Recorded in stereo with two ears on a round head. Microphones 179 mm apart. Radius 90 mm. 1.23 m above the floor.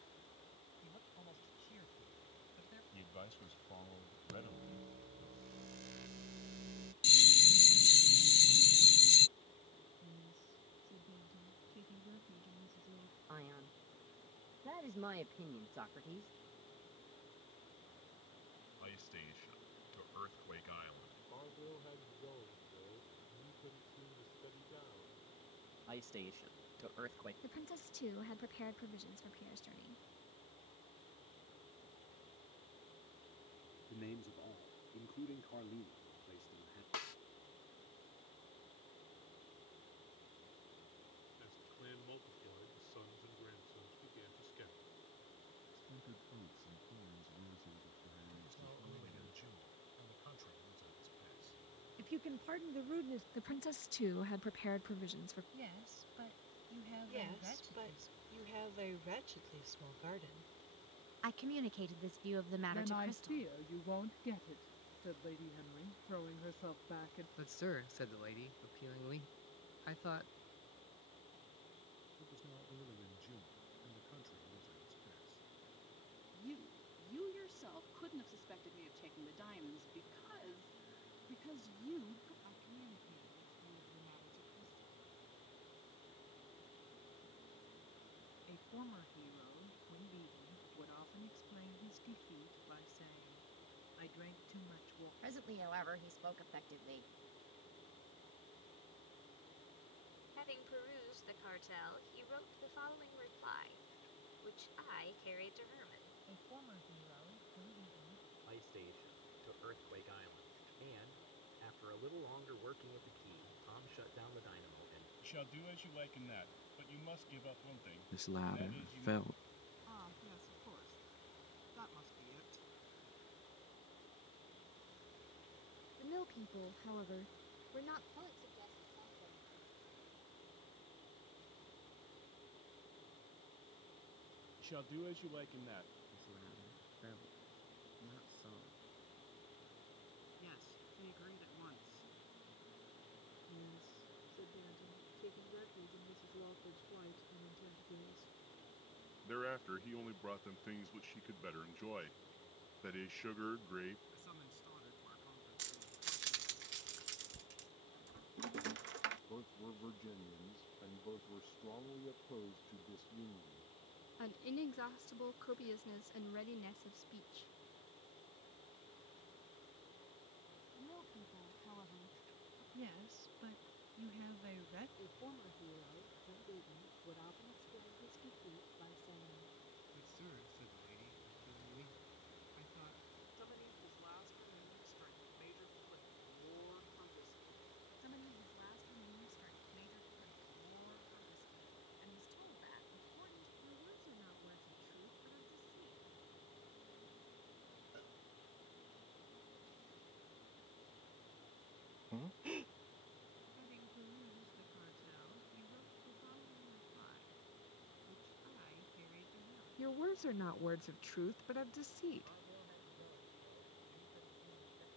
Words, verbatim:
He looked almost cheerful, but there... The advice was followed readily. Yes, said Bantam, taking refuge in Missus Lake. Ion. That is my opinion, Socrates. Ice Station to Earthquake Island. Farmville has zones, though. You can seem to study down. Ice Station to Earthquake. The Princess, too, had prepared provisions for Pierre's journey. The names of all, including Carlini, were placed in the hat. As the clan multiplied, the sons and grandsons began to scatter. Splintered oaks and thorns irritated the hands. It was now early in June, and the country was at its best. If you can pardon the rudeness, the Princess, too, had prepared provisions for... Yes, but you have yes, a wretchedly... but you have a wretchedly small garden. I communicated this view of the matter then to Crystal. Then I fear you won't get it, said Lady Henry, throwing herself back at... But sir, said the lady, appealingly, I thought... It was now early in June, and the country was at its best. You, you yourself couldn't have suspected me of taking the diamonds because... Because you... I communicated this view of the matter to Crystal. A former hero, when beaten, would often explain his defeat by saying, I drank too much water. Presently, however, he spoke effectively. Having perused the cartel, he wrote the following reply, which I carried to Herman. A former hero, when beaten. Ice Station to Earthquake Island. And, after a little longer working with the key, Tom shut down the dynamo and... You shall do as you like in that, but you must give up one thing. This ladder fell. Ah, yes, of course. That must be it. The mill people, however, were not willing to suggest something. You shall do as you like in that. This ladder fell. Not so. Yes, we agreed at once. Yes, said Bantam, taking refuge in Missus Lawford's flight and intent gaze. Thereafter, he only brought them things which he could better enjoy. That is, sugar, grape... I summoned Stoddard to our conference room. Both were Virginians, and both were strongly opposed to disunion. An inexhaustible copiousness and readiness of speech. The mill people, however... Yes, but you have a ret... A former hero, when beaten, would often explain his defeat by saying... But sir, said the lady, appealingly, I thought... Summoning his last remaining strength, Major Flint roared for whiskey. Summoning his last remaining strength, Major Flint roared for whiskey, and was told that, important, your words are not words of truth, but of deceit. Hmm? Having perused the cartel, he wrote the following reply, which I carried to him. Your words are not words of truth, but of deceit.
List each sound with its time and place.
0.8 s a man speaking: 35° left (ahead or behind); by 2.8 s 50° left (ahead or behind)
2.9 s a man speaking: 30° left (ahead or behind)
4.3 s a microwave: 50° right (ahead or behind)
7.0 s a bell: 55° left (ahead or behind)
10.0 s a woman speaking: 35° right (ahead or behind)
13.3 s a man speaking: 15° right (ahead or behind)
18.8 s a man speaking: 85° left
21.3 s a man speaking: 25° left (ahead or behind)
25.9 s a man speaking: 15° right (ahead or behind)
27.4 s a woman speaking: 60° left (ahead or behind)
33.9 s a man speaking: 50° left (ahead or behind)
36.9 s a snare drum: 75° left (ahead or behind)
41.4 s a man speaking: 75° left (ahead or behind)
45.8 s a man speaking: 65° right (ahead or behind)
48.3 s a man speaking: 85° right
52.0 s a woman speaking: 40° right (ahead or behind)
53.3 s a woman speaking: 60° left (ahead or behind)
55.5 s a woman speaking: 55° right (ahead or behind)
57.1 s a woman speaking: 40° right (ahead or behind)
61.2 s a woman speaking: 80° right
62.7 s a woman speaking: 45° left (ahead or behind)
67.4 s a man speaking: 75° left (ahead or behind)
72.2 s a man speaking: centre (ahead or behind)
76.3 s a woman speaking: centre (ahead or behind)
82.4 s a woman speaking: 30° right (ahead or behind)
88.5 s a woman speaking: 80° left
95.2 s a woman speaking: 65° right (ahead or behind)
100.4 s a woman speaking: 80° left
106.3 s a woman speaking: 10° right (ahead or behind)
108.5 s a man speaking: 70° right (ahead or behind)
115.2 s a man speaking: 40° left (ahead or behind)
118.1 s a man speaking: 60° left (ahead or behind)
119.9 s a woman speaking: 15° right (ahead or behind)
126.0 s a woman speaking: 50° left (ahead or behind)
128.1 s a woman speaking: 25° right (ahead or behind)
134.6 s a man speaking: 20° right (ahead or behind)
136.1 s a man speaking: 10° right (ahead or behind)
140.4 s a man speaking: 85° left
143.5 s a woman speaking: 70° left (ahead or behind)
149.2 s a man speaking: centre (ahead or behind)
154.1 s a man speaking: 70° right (ahead or behind)
155.6 s keys jangling: 60° right (ahead or behind)
159.3 s a man speaking: 25° left (ahead or behind)
164.2 s a woman speaking: 75° left (ahead or behind)
170.8 s a woman speaking: 15° left (ahead or behind)
172.7 s a woman speaking: 60° right (ahead or behind)
175.0 s a woman speaking: 25° left (ahead or behind)
179.9 s a man speaking: 45° right (ahead or behind)
183.4 s a woman speaking: 80° left
188.0 s a woman speaking: 55° left (ahead or behind)
193.6 s a woman speaking: 85° right
197.9 s a cowbell: 80° right
202.1 s breathing: 5° right (ahead or behind)
203.6 s a woman speaking: 55° right (ahead or behind)
209.8 s a woman speaking: 80° left
212.2 s a man speaking: 65° right (ahead or behind)